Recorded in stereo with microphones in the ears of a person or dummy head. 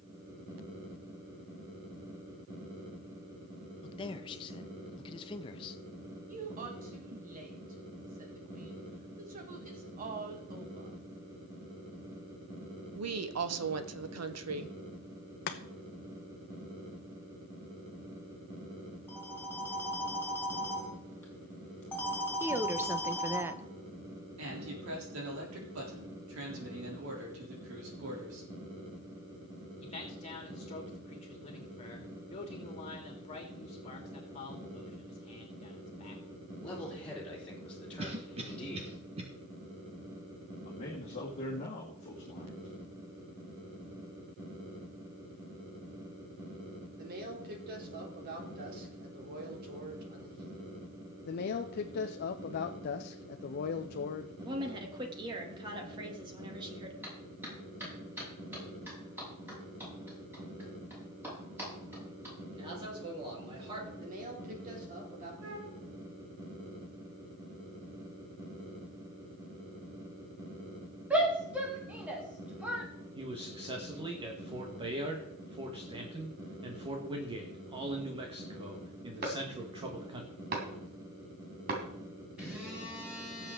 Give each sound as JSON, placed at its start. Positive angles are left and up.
{"t": 3.8, "sound": "a man speaking", "side_deg": 25, "distance_m": 1.1}
{"t": 6.3, "sound": "a woman speaking", "side_deg": -35, "distance_m": 1.9}
{"t": 12.9, "sound": "a woman speaking", "side_deg": -75, "distance_m": 1.1}
{"t": 15.5, "sound": "chopping", "side_deg": 55, "distance_m": 0.8}
{"t": 19.1, "sound": "a phone ringing", "side_deg": 5, "distance_m": 5.5}
{"t": 22.4, "sound": "a woman speaking", "side_deg": -15, "distance_m": 1.1}
{"t": 24.4, "sound": "a man speaking", "side_deg": -65, "distance_m": 3.5}
{"t": 29.8, "sound": "a man speaking", "side_deg": 40, "distance_m": 3.0}
{"t": 36.6, "sound": "a man speaking", "side_deg": 5, "distance_m": 4.0}
{"t": 38.0, "sound": "a cough", "side_deg": -35, "distance_m": 1.4}
{"t": 40.6, "sound": "a man speaking", "side_deg": 45, "distance_m": 2.0}
{"t": 47.0, "sound": "a man speaking", "side_deg": -55, "distance_m": 3.5}
{"t": 51.3, "sound": "a man speaking", "side_deg": 55, "distance_m": 0.6}
{"t": 54.4, "sound": "a woman speaking", "side_deg": -25, "distance_m": 2.5}
{"t": 57.0, "sound": "a clap", "side_deg": -15, "distance_m": 8.0}
{"t": 62.5, "sound": "a man speaking", "side_deg": -30, "distance_m": 6.0}
{"t": 64.0, "sound": "a man speaking", "side_deg": -50, "distance_m": 3.0}
{"t": 65.4, "sound": "a flute", "side_deg": -75, "distance_m": 5.0}
{"t": 71.1, "sound": "a shout", "side_deg": 0, "distance_m": 2.5}
{"t": 73.2, "sound": "a man speaking", "side_deg": -20, "distance_m": 1.5}
{"t": 79.2, "sound": "chopping", "side_deg": -55, "distance_m": 3.0}
{"t": 82.4, "sound": "a phone buzzing", "side_deg": -10, "distance_m": 8.5}